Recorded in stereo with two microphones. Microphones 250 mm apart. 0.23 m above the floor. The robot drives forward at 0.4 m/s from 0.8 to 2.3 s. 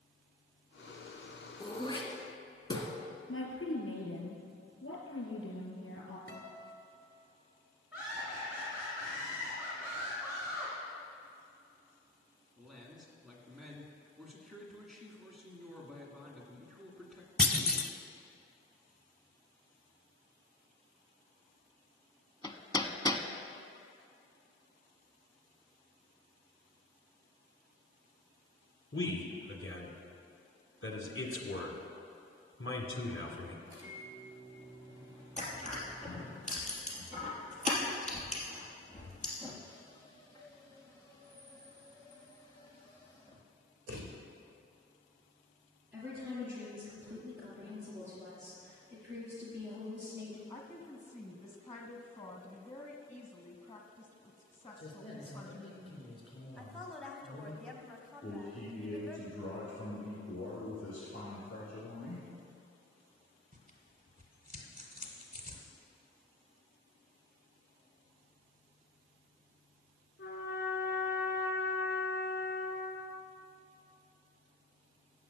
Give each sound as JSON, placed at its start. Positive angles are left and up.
{"t": 1.6, "sound": "throat clearing", "side_deg": 20, "distance_m": 1.5}
{"t": 3.3, "sound": "a woman speaking", "side_deg": 65, "distance_m": 4.5}
{"t": 6.3, "sound": "a guitar", "side_deg": -35, "distance_m": 2.5}
{"t": 7.9, "sound": "laughter", "side_deg": -5, "distance_m": 3.0}
{"t": 12.6, "sound": "a man speaking", "side_deg": 0, "distance_m": 2.5}
{"t": 17.4, "sound": "a clunk", "side_deg": 40, "distance_m": 0.8}
{"t": 22.4, "sound": "hammering", "side_deg": 15, "distance_m": 0.7}
{"t": 28.9, "sound": "a man speaking", "side_deg": 60, "distance_m": 1.9}
{"t": 33.7, "sound": "a microwave", "side_deg": -10, "distance_m": 3.0}
{"t": 35.4, "sound": "crushing", "side_deg": 30, "distance_m": 3.0}
{"t": 39.4, "sound": "a squeak", "side_deg": 15, "distance_m": 4.5}
{"t": 43.9, "sound": "a drawer", "side_deg": -45, "distance_m": 3.0}
{"t": 45.9, "sound": "a woman speaking", "side_deg": -10, "distance_m": 4.0}
{"t": 50.5, "sound": "a woman speaking", "side_deg": 25, "distance_m": 1.2}
{"t": 54.8, "sound": "a man speaking", "side_deg": 65, "distance_m": 3.5}
{"t": 56.6, "sound": "a woman speaking", "side_deg": 0, "distance_m": 1.7}
{"t": 58.2, "sound": "a man speaking", "side_deg": 80, "distance_m": 5.0}
{"t": 63.5, "sound": "tearing paper", "side_deg": -30, "distance_m": 1.7}
{"t": 70.2, "sound": "a trumpet", "side_deg": 55, "distance_m": 2.0}